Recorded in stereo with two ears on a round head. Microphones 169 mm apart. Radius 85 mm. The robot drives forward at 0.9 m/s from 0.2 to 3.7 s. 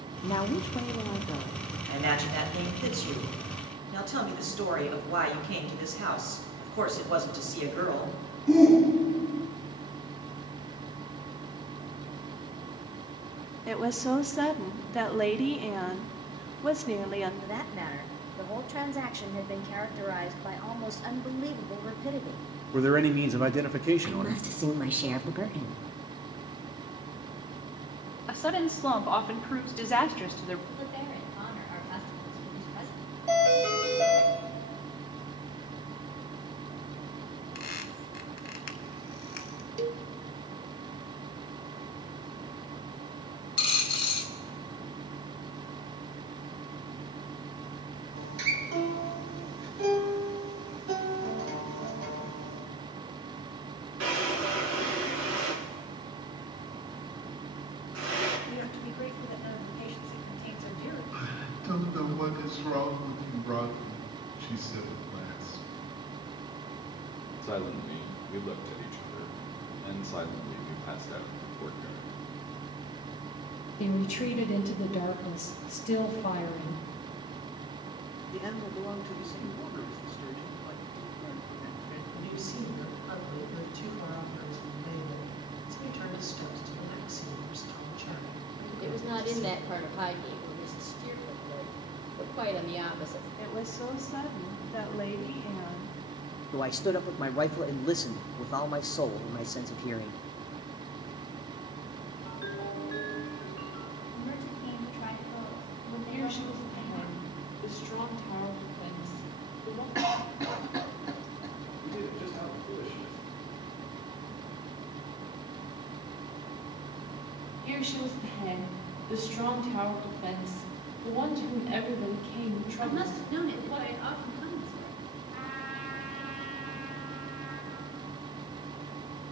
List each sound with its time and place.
0.2 s a woman speaking: 25° left (ahead or behind), 0.7 m; by 1.6 s 10° left (ahead or behind), 1.6 m
1.9 s a man speaking: 60° right (ahead or behind), 3 m; by 8.1 s 75° right (ahead or behind), 3 m
8.5 s a shout: centre (ahead or behind), 0.9 m
13.7 s a woman speaking: centre (ahead or behind), 0.8 m
17.4 s a woman speaking: 15° right (ahead or behind), 0.8 m
22.7 s a man speaking: 15° right (ahead or behind), 0.6 m
24.0 s a woman speaking: 10° right (ahead or behind), 0.8 m
28.3 s a woman speaking: 10° left (ahead or behind), 1.1 m
30.7 s a woman speaking: 30° right (ahead or behind), 3.5 m
33.3 s a doorbell: 15° right (ahead or behind), 4 m
37.5 s a squeak: 50° left (ahead or behind), 0.9 m
39.8 s a cowbell: 40° right (ahead or behind), 0.6 m
43.6 s a dropped coin: 25° left (ahead or behind), 1.3 m
48.1 s a guitar: 60° right (ahead or behind), 3 m
54.0 s a drawer: 85° right, 3.5 m
58.5 s a woman speaking: 65° left (ahead or behind), 2.5 m
61.1 s a man speaking: 15° right (ahead or behind), 6 m
67.4 s a man speaking: 15° left (ahead or behind), 1.5 m
73.8 s a woman speaking: 40° left (ahead or behind), 2 m
78.3 s a man speaking: 10° right (ahead or behind), 1.8 m
82.1 s a woman speaking: 80° right, 7 m
88.8 s a woman speaking: 30° right (ahead or behind), 1.8 m
93.4 s a woman speaking: 15° left (ahead or behind), 1.2 m
96.5 s a man speaking: 20° left (ahead or behind), 0.6 m
102.2 s a ringtone: 20° left (ahead or behind), 4.5 m
104.2 s a woman speaking: 35° left (ahead or behind), 4 m
106.1 s a woman speaking: 35° left (ahead or behind), 2 m
110.0 s a cough: 15° right (ahead or behind), 1.1 m
111.8 s a man speaking: 35° right (ahead or behind), 6 m
117.6 s a woman speaking: 40° right (ahead or behind), 4 m
122.8 s a woman speaking: 75° right (ahead or behind), 3.5 m
125.3 s a trumpet: 35° right (ahead or behind), 7 m